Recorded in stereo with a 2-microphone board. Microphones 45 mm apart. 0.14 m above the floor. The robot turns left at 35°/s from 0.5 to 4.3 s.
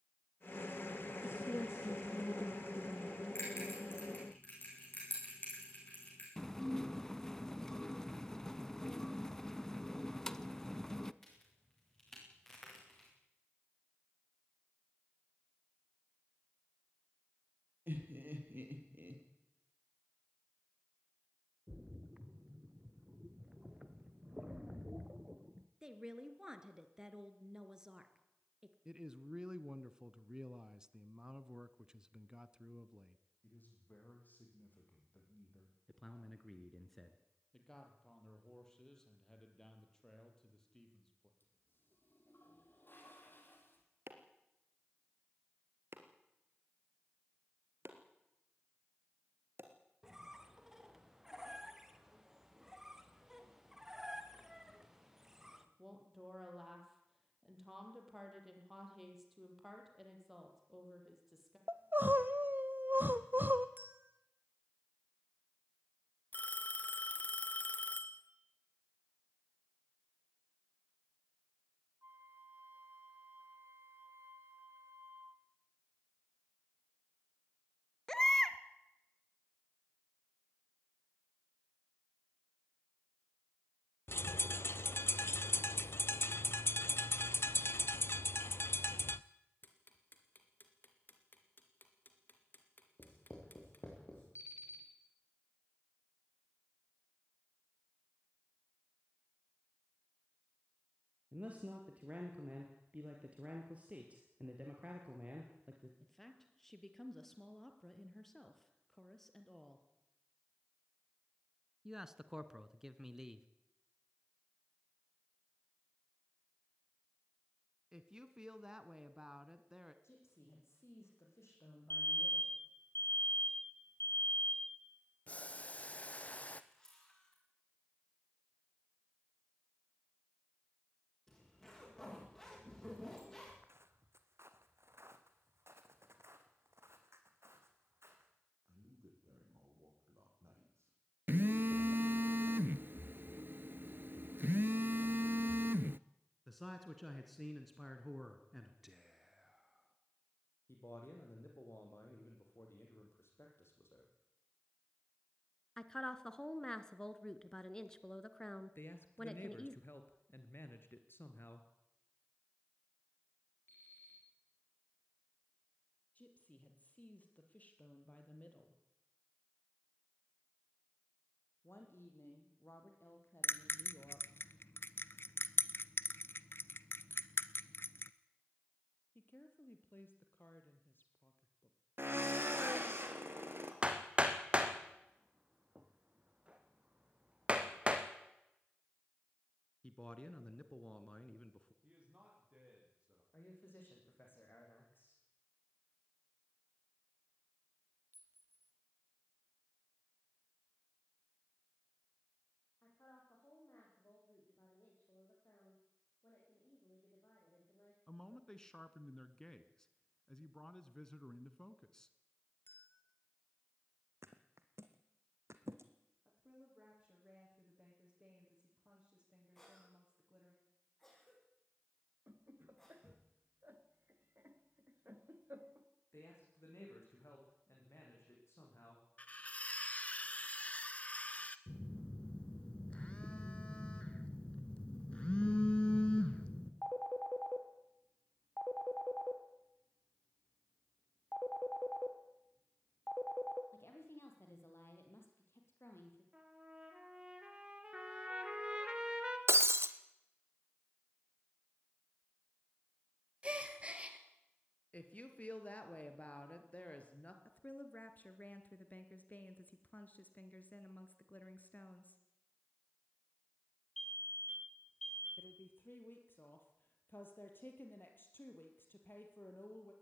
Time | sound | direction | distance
1.2 | a woman speaking | 100° left | 2.5 m
3.4 | a bell | 70° left (ahead or behind) | 9 m
6.4 | dishes clattering | 10° left (ahead or behind) | 0.7 m
11.2 | a crack | 15° left (ahead or behind) | 8.5 m
17.9 | laughter | 50° right (ahead or behind) | 4 m
21.7 | a splash | 15° right (ahead or behind) | 1.4 m
25.8 | a woman speaking | 15° right (ahead or behind) | 2.5 m
28.9 | a man speaking | 20° right (ahead or behind) | 1.1 m
33.4 | a man speaking | 40° left (ahead or behind) | 7 m
35.9 | a man speaking | 5° left (ahead or behind) | 1.9 m
37.5 | a man speaking | 10° left (ahead or behind) | 4.5 m
41.4 | a toilet flushing | 50° left (ahead or behind) | 3.5 m
44.1 | chopping | 60° right (ahead or behind) | 2.5 m
50.0 | a squeak | 10° right (ahead or behind) | 3 m
55.8 | a woman speaking | 5° right (ahead or behind) | 5.5 m
61.7 | crying | 50° right (ahead or behind) | 1.2 m
63.8 | a bell | 55° right (ahead or behind) | 1.4 m
66.3 | a phone ringing | 40° left (ahead or behind) | 1.6 m
72.0 | a flute | 55° right (ahead or behind) | 2.5 m
78.1 | a baby crying | 10° left (ahead or behind) | 1.3 m
84.1 | a bird | 65° left (ahead or behind) | 0.7 m
89.6 | ticking | 45° left (ahead or behind) | 2.5 m
93.0 | writing | 50° left (ahead or behind) | 8 m
94.3 | an alarm clock | 80° left | 3.5 m
101.3 | a man speaking | 30° right (ahead or behind) | 3 m
106.0 | a woman speaking | 5° left (ahead or behind) | 3 m
111.8 | a man speaking | 15° right (ahead or behind) | 1.5 m
117.9 | a woman speaking | 15° right (ahead or behind) | 1.1 m
120.0 | a woman speaking | 75° left (ahead or behind) | 8.5 m
121.9 | a fire alarm | 65° left (ahead or behind) | 5.5 m
125.3 | boiling | 35° left (ahead or behind) | 1.1 m
126.7 | a camera shutter | 20° left (ahead or behind) | 9.5 m
131.3 | a zipper | 10° left (ahead or behind) | 9.5 m
133.6 | footsteps | 70° right (ahead or behind) | 1.6 m
138.7 | a man speaking | 75° right (ahead or behind) | 8 m
141.3 | a phone buzzing | 50° right (ahead or behind) | 0.5 m
146.5 | a man speaking | centre (ahead or behind) | 2.0 m
148.8 | whispering | 5° right (ahead or behind) | 1.7 m
150.7 | a man speaking | 65° left (ahead or behind) | 6.5 m
155.8 | a woman speaking | 15° left (ahead or behind) | 1.6 m
158.8 | a man speaking | 55° left (ahead or behind) | 2 m
163.7 | an alarm clock | 60° left (ahead or behind) | 6.5 m
166.2 | a woman speaking | 30° left (ahead or behind) | 4 m
171.6 | a woman speaking | 60° left (ahead or behind) | 5 m
173.4 | a bell | 55° left (ahead or behind) | 0.7 m
179.2 | a woman speaking | 50° left (ahead or behind) | 3 m
182.0 | a drill | 60° right (ahead or behind) | 3 m
183.8 | hammering | 25° right (ahead or behind) | 2.5 m
189.8 | a man speaking | 20° left (ahead or behind) | 2.0 m
191.8 | a man speaking | 30° right (ahead or behind) | 8 m
193.3 | a man speaking | 50° left (ahead or behind) | 9 m
198.1 | a clink | 60° right (ahead or behind) | 2.5 m
202.8 | a woman speaking | 70° left (ahead or behind) | 8 m
208.1 | a man speaking | 10° left (ahead or behind) | 1.3 m
212.7 | a bell | 50° left (ahead or behind) | 2.5 m
214.2 | a thud | 85° right | 1.6 m
216.2 | a woman speaking | 20° right (ahead or behind) | 7 m
219.6 | a cough | 5° left (ahead or behind) | 7.5 m
222.3 | laughter | 55° right (ahead or behind) | 2 m
226.1 | a man speaking | 75° left (ahead or behind) | 10 m
229.2 | cutlery clinking | 30° left (ahead or behind) | 1.0 m
231.7 | a phone buzzing | 25° left (ahead or behind) | 1.8 m
236.8 | a phone ringing | 20° left (ahead or behind) | 2 m
243.7 | a woman speaking | 65° left (ahead or behind) | 5 m
246.3 | a trumpet | 25° right (ahead or behind) | 3.5 m
247.9 | a trumpet | 20° right (ahead or behind) | 2.5 m
249.5 | breaking glass | 70° right (ahead or behind) | 1.2 m
253.4 | a gasp | 25° right (ahead or behind) | 2.5 m
254.9 | a woman speaking | 30° left (ahead or behind) | 3 m
257.4 | a woman speaking | 35° left (ahead or behind) | 2.5 m
264.0 | a fire alarm | 10° left (ahead or behind) | 6 m
265.4 | a woman speaking | 50° left (ahead or behind) | 4.5 m